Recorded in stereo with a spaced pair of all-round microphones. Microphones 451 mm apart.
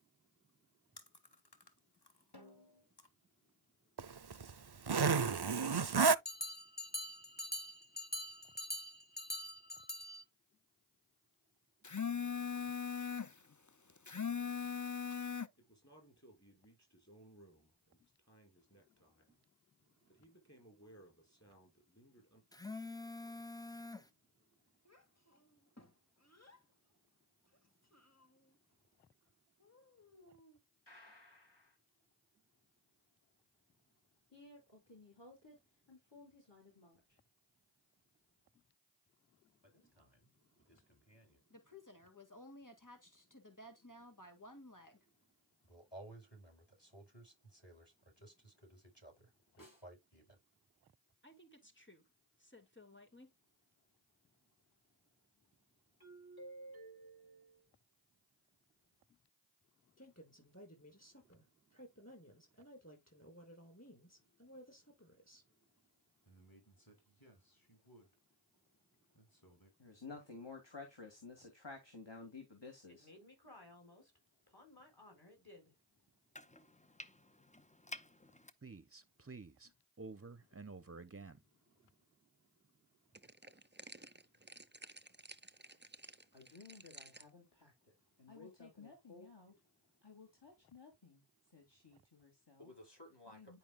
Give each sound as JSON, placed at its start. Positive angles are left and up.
{"t": 1.0, "sound": "chewing", "side_deg": 65, "distance_m": 1.5}
{"t": 2.3, "sound": "a snare drum", "side_deg": 60, "distance_m": 3.0}
{"t": 4.0, "sound": "a zipper", "side_deg": -65, "distance_m": 0.6}
{"t": 6.2, "sound": "a bell", "side_deg": 25, "distance_m": 0.8}
{"t": 11.8, "sound": "a phone buzzing", "side_deg": 45, "distance_m": 0.7}
{"t": 15.6, "sound": "a man speaking", "side_deg": 40, "distance_m": 5.5}
{"t": 22.5, "sound": "a phone buzzing", "side_deg": 10, "distance_m": 0.9}
{"t": 24.9, "sound": "a child speaking", "side_deg": 35, "distance_m": 2.0}
{"t": 30.9, "sound": "a gunshot", "side_deg": 80, "distance_m": 4.5}
{"t": 34.3, "sound": "a woman speaking", "side_deg": 75, "distance_m": 4.5}
{"t": 39.6, "sound": "a man speaking", "side_deg": 75, "distance_m": 7.0}
{"t": 41.5, "sound": "a woman speaking", "side_deg": 45, "distance_m": 1.8}
{"t": 45.6, "sound": "a man speaking", "side_deg": 70, "distance_m": 8.5}
{"t": 49.6, "sound": "a snare drum", "side_deg": 50, "distance_m": 8.0}
{"t": 51.2, "sound": "a woman speaking", "side_deg": 25, "distance_m": 3.0}
{"t": 56.0, "sound": "a doorbell", "side_deg": 60, "distance_m": 8.0}
{"t": 60.0, "sound": "a woman speaking", "side_deg": 35, "distance_m": 6.0}
{"t": 66.2, "sound": "a man speaking", "side_deg": 55, "distance_m": 3.0}
{"t": 69.8, "sound": "a man speaking", "side_deg": 85, "distance_m": 2.0}
{"t": 72.9, "sound": "a woman speaking", "side_deg": 60, "distance_m": 5.0}
{"t": 76.3, "sound": "chopping", "side_deg": 15, "distance_m": 0.7}
{"t": 78.6, "sound": "a man speaking", "side_deg": -35, "distance_m": 0.5}
{"t": 83.2, "sound": "crushing", "side_deg": -25, "distance_m": 0.6}
{"t": 86.3, "sound": "a man speaking", "side_deg": 70, "distance_m": 3.0}
{"t": 88.3, "sound": "a woman speaking", "side_deg": 75, "distance_m": 2.5}
{"t": 92.6, "sound": "a man speaking", "side_deg": 70, "distance_m": 6.0}